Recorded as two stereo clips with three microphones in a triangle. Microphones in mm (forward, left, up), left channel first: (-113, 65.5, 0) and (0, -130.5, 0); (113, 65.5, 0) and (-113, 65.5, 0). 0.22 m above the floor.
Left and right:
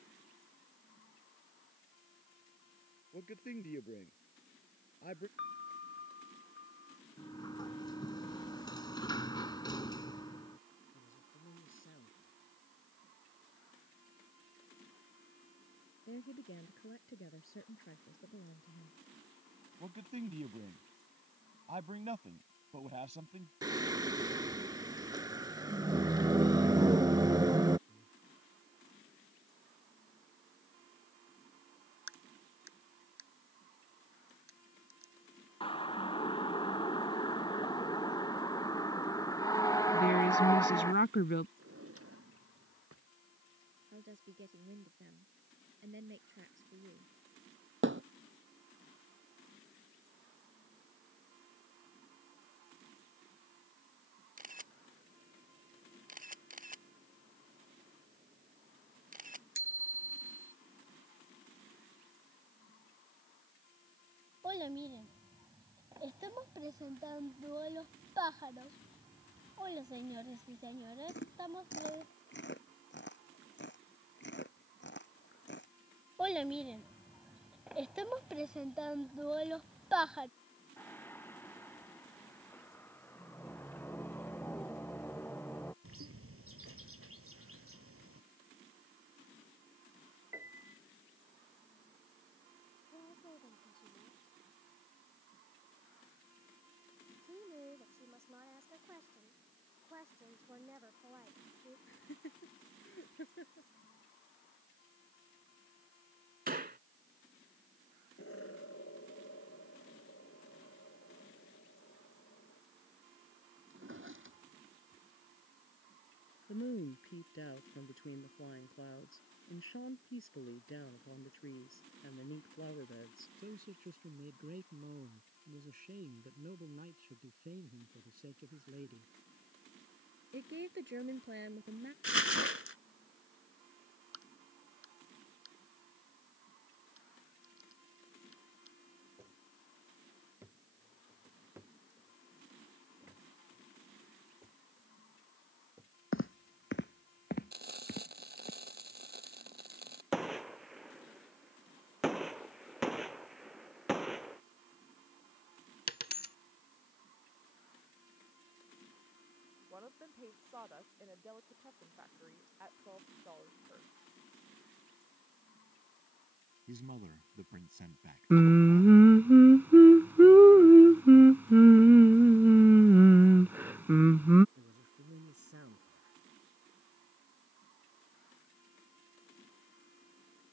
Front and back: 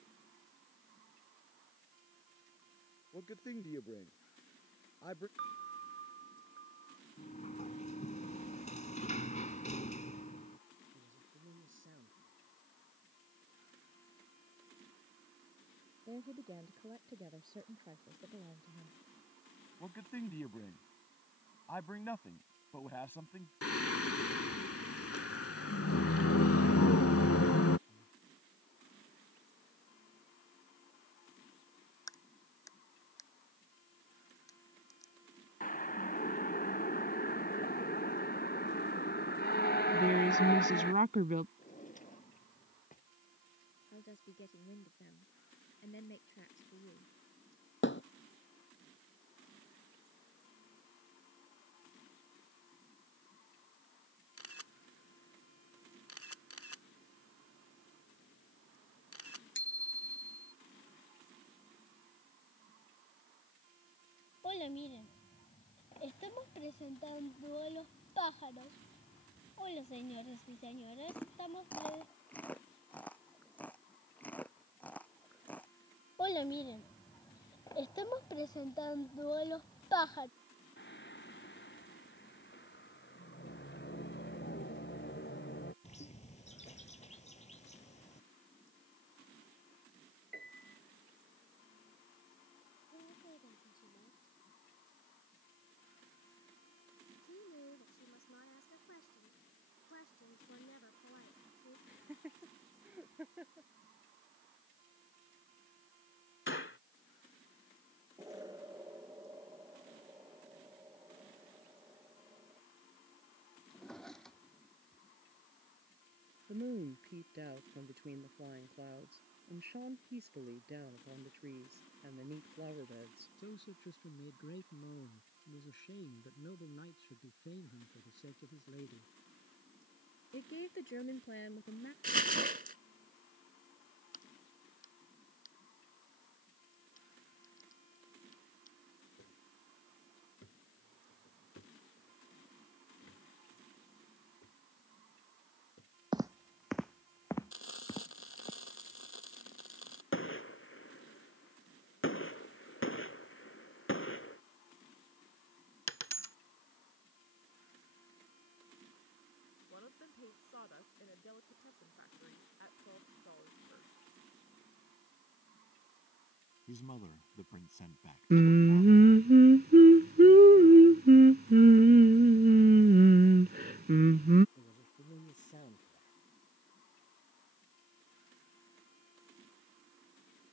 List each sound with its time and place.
3.1 s a man speaking: 75° left
5.4 s a piano: 150° left
7.2 s a sliding door: 55° left
10.9 s a man speaking: 150° left
16.1 s a woman speaking: 110° left
19.8 s a man speaking: 70° right
23.6 s singing: 10° left
27.9 s breathing: 45° left
32.1 s a crack: 75° right
35.6 s a siren: 55° left; by 40.9 s 45° left
39.9 s a woman speaking: 135° left
41.6 s a drawer: 55° right
43.9 s a woman speaking: 30° right
47.8 s a thud: 30° right
54.4 s a camera shutter: 5° right
59.5 s a bicycle bell: 35° right
64.4 s a child speaking: 5° right
71.1 s chewing: 85° left
76.2 s a child speaking: 20° left
80.8 s singing: 40° left
85.8 s a bird: 60° right
90.3 s a piano: 140° right
92.9 s a woman speaking: 50° left
97.2 s a woman speaking: 20° left
101.9 s laughter: 95° left
106.5 s a gunshot: 20° right
108.2 s an explosion: 105° left
113.7 s a drawer: 85° right
116.5 s a woman speaking: 140° left
123.4 s a man speaking: 20° right
130.3 s a woman speaking: 25° right
132.0 s crumpling: 130° left
134.1 s a crack: 55° right
139.2 s footsteps: 20° left
146.1 s footsteps: 110° left; by 148.5 s 70° left
147.5 s frying: 15° right
150.1 s a gunshot: 30° left
155.9 s a dropped coin: 165° left
159.7 s a woman speaking: 20° left
166.7 s a man speaking: 40° right
168.3 s singing: 140° right
174.6 s a man speaking: 55° right